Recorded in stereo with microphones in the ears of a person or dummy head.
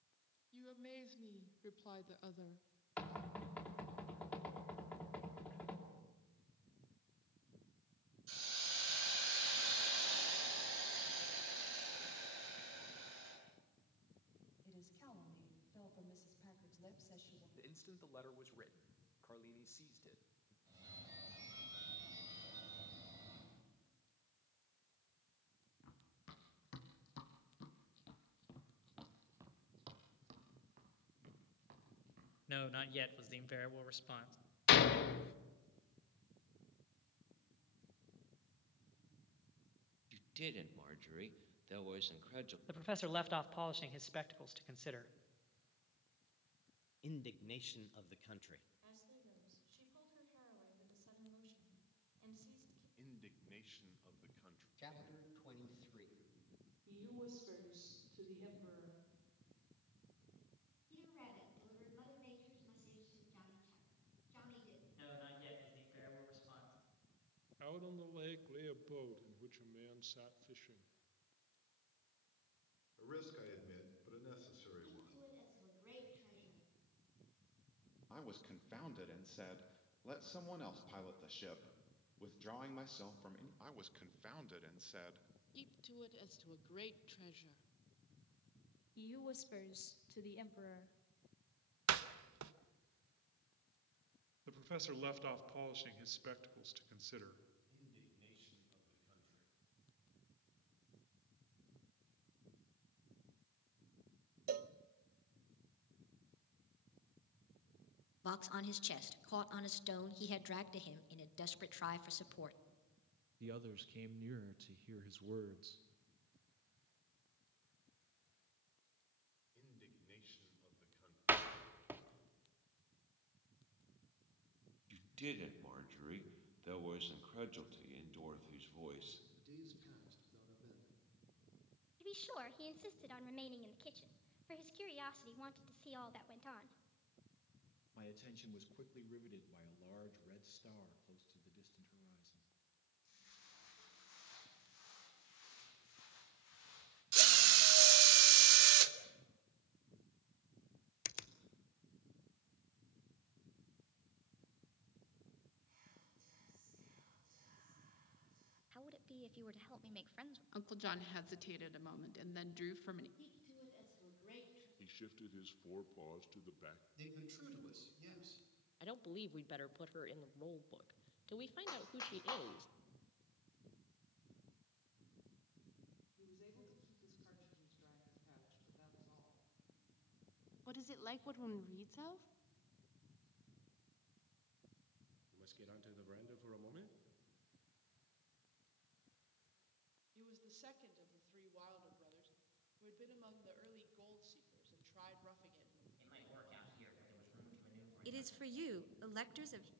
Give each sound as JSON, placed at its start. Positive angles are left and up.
{"t": 0.5, "sound": "a woman speaking", "side_deg": 0, "distance_m": 2.0}
{"t": 3.0, "sound": "knocking", "side_deg": 10, "distance_m": 2.5}
{"t": 8.3, "sound": "a hiss", "side_deg": -75, "distance_m": 9.5}
{"t": 14.6, "sound": "a woman speaking", "side_deg": 15, "distance_m": 7.5}
{"t": 17.6, "sound": "a man speaking", "side_deg": 15, "distance_m": 1.3}
{"t": 20.6, "sound": "a phone ringing", "side_deg": -20, "distance_m": 4.5}
{"t": 25.8, "sound": "running footsteps", "side_deg": 70, "distance_m": 3.5}
{"t": 32.5, "sound": "a man speaking", "side_deg": 45, "distance_m": 0.8}
{"t": 34.7, "sound": "a door slam", "side_deg": 55, "distance_m": 0.9}
{"t": 40.1, "sound": "a man speaking", "side_deg": -40, "distance_m": 1.1}
{"t": 42.7, "sound": "a man speaking", "side_deg": 5, "distance_m": 0.9}
{"t": 47.0, "sound": "a man speaking", "side_deg": 35, "distance_m": 0.7}
{"t": 48.8, "sound": "a woman speaking", "side_deg": -75, "distance_m": 4.0}
{"t": 53.0, "sound": "a man speaking", "side_deg": 0, "distance_m": 1.5}
{"t": 54.8, "sound": "a man speaking", "side_deg": 25, "distance_m": 7.0}
{"t": 56.9, "sound": "a woman speaking", "side_deg": -65, "distance_m": 3.5}
{"t": 60.9, "sound": "a woman speaking", "side_deg": 15, "distance_m": 9.5}
{"t": 65.0, "sound": "a man speaking", "side_deg": 65, "distance_m": 8.0}
{"t": 67.6, "sound": "a man speaking", "side_deg": -45, "distance_m": 1.0}
{"t": 73.0, "sound": "a man speaking", "side_deg": 70, "distance_m": 4.0}
{"t": 74.8, "sound": "a woman speaking", "side_deg": -10, "distance_m": 9.5}
{"t": 78.1, "sound": "a man speaking", "side_deg": 5, "distance_m": 1.4}
{"t": 83.6, "sound": "a man speaking", "side_deg": -5, "distance_m": 1.1}
{"t": 85.5, "sound": "a woman speaking", "side_deg": 30, "distance_m": 0.9}
{"t": 89.0, "sound": "a woman speaking", "side_deg": 50, "distance_m": 1.1}
{"t": 91.9, "sound": "a door slam", "side_deg": -80, "distance_m": 0.8}
{"t": 94.5, "sound": "a man speaking", "side_deg": -60, "distance_m": 1.6}
{"t": 97.7, "sound": "a man speaking", "side_deg": -25, "distance_m": 6.5}
{"t": 104.5, "sound": "a cowbell", "side_deg": -45, "distance_m": 0.6}
{"t": 108.2, "sound": "a woman speaking", "side_deg": 60, "distance_m": 1.4}
{"t": 113.4, "sound": "a man speaking", "side_deg": -45, "distance_m": 0.6}
{"t": 119.5, "sound": "a man speaking", "side_deg": 10, "distance_m": 5.0}
{"t": 121.3, "sound": "a door slam", "side_deg": -15, "distance_m": 1.3}
{"t": 124.9, "sound": "a man speaking", "side_deg": -30, "distance_m": 1.7}
{"t": 129.4, "sound": "a man speaking", "side_deg": -60, "distance_m": 4.0}
{"t": 132.0, "sound": "a woman speaking", "side_deg": 5, "distance_m": 1.1}
{"t": 137.9, "sound": "a man speaking", "side_deg": 50, "distance_m": 1.3}
{"t": 143.1, "sound": "footsteps", "side_deg": 60, "distance_m": 3.5}
{"t": 147.1, "sound": "a drill", "side_deg": -80, "distance_m": 1.1}
{"t": 151.1, "sound": "a finger snap", "side_deg": 45, "distance_m": 0.6}
{"t": 155.7, "sound": "whispering", "side_deg": -35, "distance_m": 0.8}
{"t": 158.7, "sound": "a woman speaking", "side_deg": -5, "distance_m": 0.8}
{"t": 160.5, "sound": "a woman speaking", "side_deg": 60, "distance_m": 1.2}
{"t": 163.2, "sound": "a woman speaking", "side_deg": 45, "distance_m": 3.0}
{"t": 164.8, "sound": "a man speaking", "side_deg": 30, "distance_m": 1.0}
{"t": 167.0, "sound": "a man speaking", "side_deg": -85, "distance_m": 5.5}
{"t": 168.8, "sound": "a woman speaking", "side_deg": 30, "distance_m": 0.8}
{"t": 171.7, "sound": "a clap", "side_deg": 20, "distance_m": 2.0}
{"t": 176.2, "sound": "a woman speaking", "side_deg": 70, "distance_m": 3.0}
{"t": 180.7, "sound": "a woman speaking", "side_deg": 15, "distance_m": 0.6}
{"t": 185.3, "sound": "a man speaking", "side_deg": -60, "distance_m": 1.3}
{"t": 190.2, "sound": "a woman speaking", "side_deg": -40, "distance_m": 2.5}
{"t": 196.0, "sound": "a man speaking", "side_deg": -60, "distance_m": 7.5}
{"t": 198.1, "sound": "a woman speaking", "side_deg": -60, "distance_m": 0.9}